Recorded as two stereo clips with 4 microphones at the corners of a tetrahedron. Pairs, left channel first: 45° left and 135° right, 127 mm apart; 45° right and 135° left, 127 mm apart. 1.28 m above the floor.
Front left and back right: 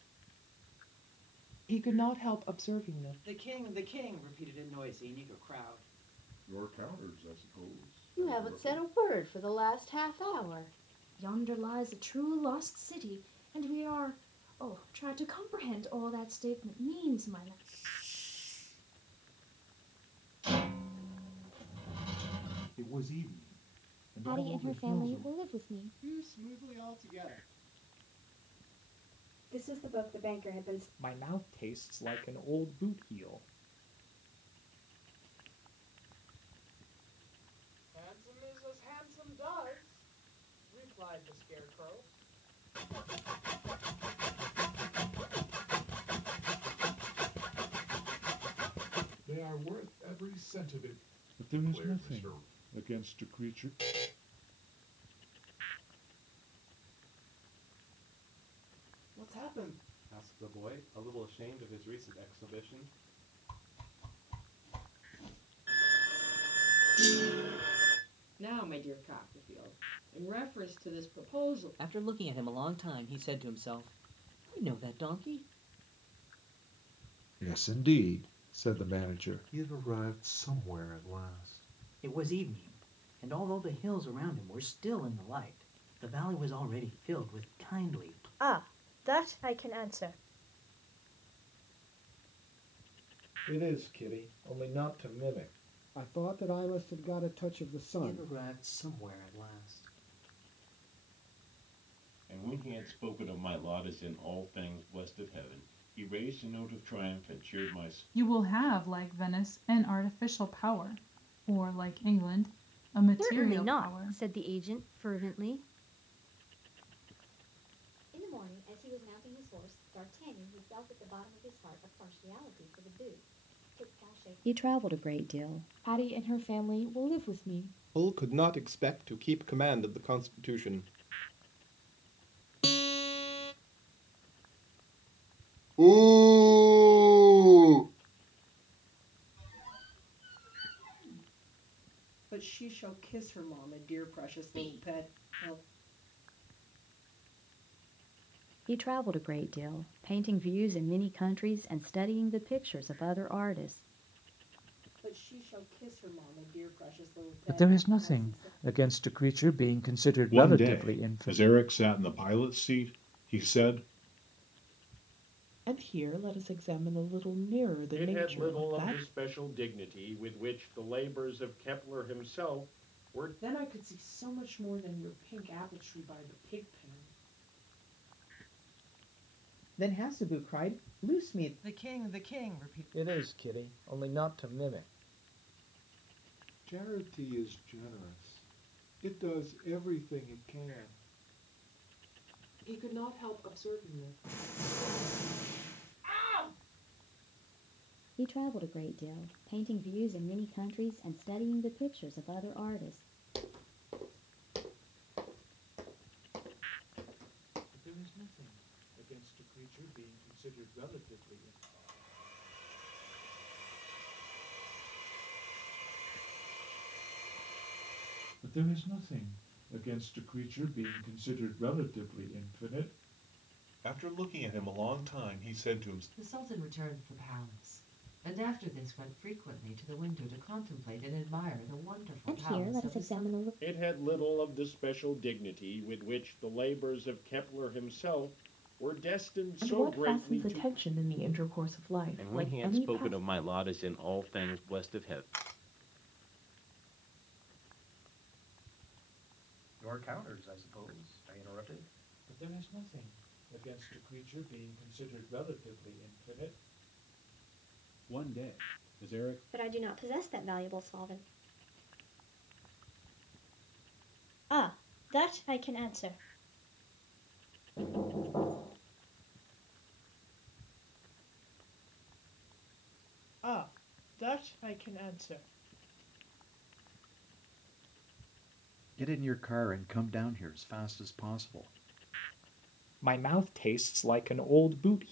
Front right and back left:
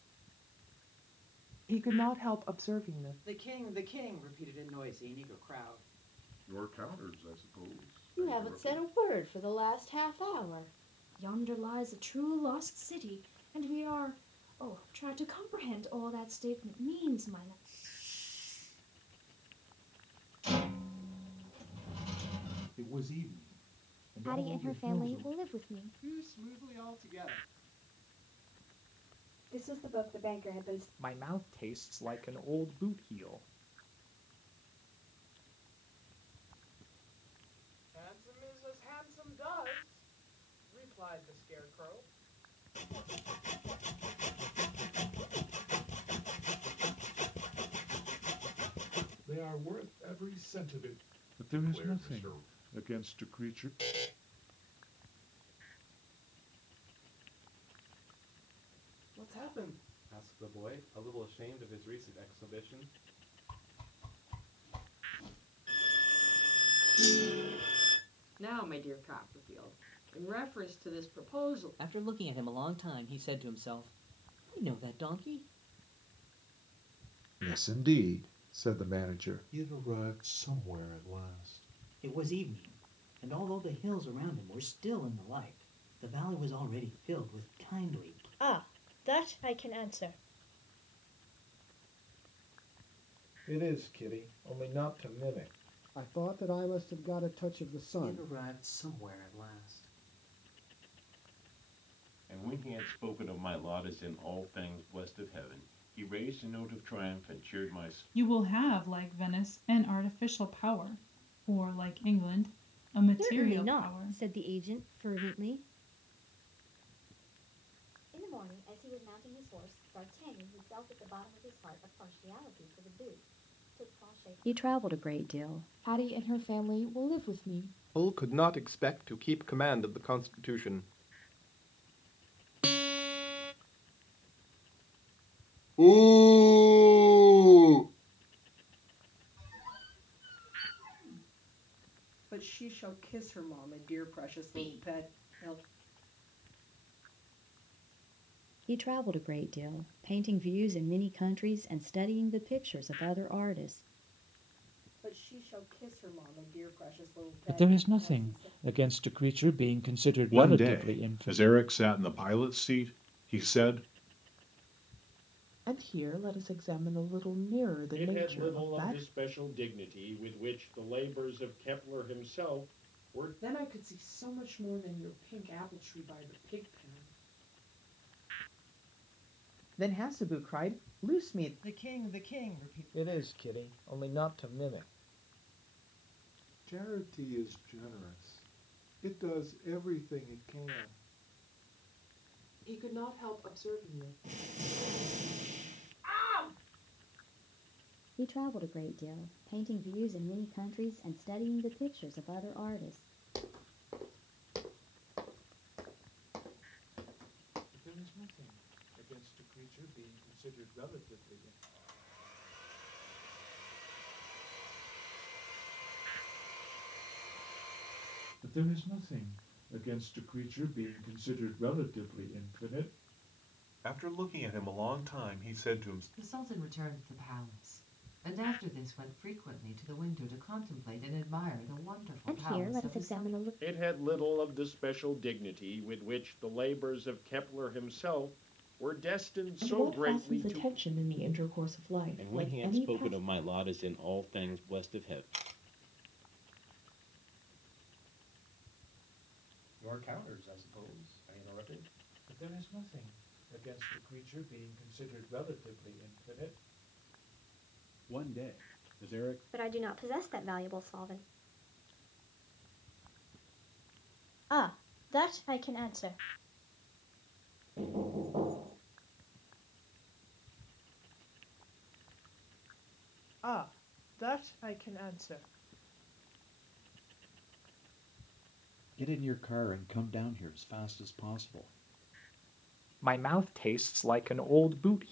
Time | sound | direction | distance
1.7 | a woman speaking | 65° left | 1.1 m
3.2 | a woman speaking | 170° right | 3 m
6.5 | a man speaking | 145° right | 3 m
8.2 | a woman speaking | 5° right | 1.2 m
11.2 | a woman speaking | 170° left | 2 m
17.6 | a hiss | 155° right | 5.5 m
20.4 | a rattle | 175° left | 3 m
22.8 | a man speaking | 75° left | 1.5 m
24.2 | a woman speaking | 150° right | 0.6 m
26.0 | a woman speaking | 150° right | 3 m
29.5 | a woman speaking | 175° right | 4.5 m
31.0 | a man speaking | 50° left | 0.7 m
37.9 | a woman speaking | straight behind | 6 m
42.8 | sawing | 30° right | 0.8 m
49.2 | a man speaking | straight behind | 5.5 m
51.4 | a man speaking | 140° right | 0.6 m
53.8 | a buzzer | straight ahead | 1.2 m
59.2 | a man speaking | 155° right | 4.5 m
63.5 | a whoosh | 5° left | 2.5 m
65.7 | a violin | 155° left | 1.6 m
67.0 | a clunk | 155° right | 5.5 m
68.4 | a woman speaking | 145° right | 2.5 m
71.8 | a man speaking | straight behind | 1.1 m
77.4 | a man speaking | 80° left | 0.9 m
79.5 | a man speaking | 115° left | 1.8 m
82.0 | a man speaking | 145° left | 2 m
88.4 | a woman speaking | 65° right | 0.7 m
93.5 | a man speaking | 155° right | 5 m
96.0 | a man speaking | 10° left | 0.8 m
98.0 | a man speaking | 25° left | 2.5 m
102.3 | a man speaking | 150° right | 2.5 m
108.2 | a woman speaking | 15° right | 1.3 m
113.2 | a woman speaking | 140° left | 0.6 m
118.1 | a woman speaking | 155° right | 5.5 m
124.5 | a woman speaking | 145° right | 0.7 m
125.8 | a woman speaking | 5° left | 0.8 m
128.0 | a man speaking | 125° right | 0.8 m
132.6 | a guitar | 60° left | 0.6 m
135.8 | a shout | 85° right | 0.6 m
139.4 | a squeak | 70° left | 1.7 m
142.3 | a woman speaking | 30° left | 2 m
144.6 | whispering | straight behind | 4.5 m
148.7 | a woman speaking | 145° left | 0.7 m
155.0 | a woman speaking | 155° right | 5.5 m
157.5 | a man speaking | 105° left | 0.6 m
160.3 | a man speaking | 45° left | 1.1 m
165.7 | a woman speaking | 170° right | 1.0 m
167.9 | a man speaking | 145° left | 2 m
173.4 | a woman speaking | straight behind | 3 m
179.8 | a man speaking | 50° left | 0.8 m
181.6 | a woman speaking | 45° right | 0.9 m
182.9 | a man speaking | 85° right | 0.8 m
186.7 | a man speaking | 20° left | 1.6 m
192.7 | a woman speaking | 10° left | 3.5 m
194.2 | an explosion | 120° left | 1.1 m
196.0 | a shout | 160° right | 2.5 m
198.2 | a woman speaking | 10° left | 0.7 m
203.3 | footsteps | 165° right | 2.5 m
207.7 | a man speaking | 170° right | 5 m
211.6 | a blender | 165° right | 3.5 m
218.4 | a man speaking | straight behind | 2.5 m
223.8 | a man speaking | 155° right | 2 m
226.2 | a woman speaking | 160° right | 6 m
232.3 | a woman speaking | 150° right | 0.6 m
233.6 | a man speaking | 50° left | 1.2 m
239.6 | a woman speaking | 150° left | 1.5 m
242.2 | a man speaking | 145° left | 0.9 m
245.3 | a camera shutter | 115° left | 0.9 m
249.8 | a man speaking | 145° left | 2.5 m
252.3 | a man speaking | 165° right | 5 m
258.1 | a man speaking | 30° left | 1.1 m
259.5 | a woman speaking | 145° right | 1.3 m
264.5 | a woman speaking | 15° left | 1.0 m
267.8 | knocking | 100° left | 1.0 m
273.4 | a woman speaking | 25° left | 1.0 m
279.0 | a man speaking | 45° right | 0.6 m
283.0 | a man speaking | 35° left | 0.6 m